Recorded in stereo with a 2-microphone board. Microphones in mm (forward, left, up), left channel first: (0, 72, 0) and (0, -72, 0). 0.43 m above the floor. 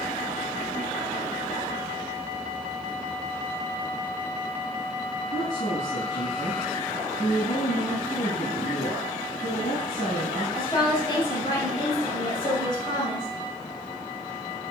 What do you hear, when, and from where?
5.3 s a woman speaking: 65° left (ahead or behind), 3 m
10.6 s a woman speaking: 35° left (ahead or behind), 2.5 m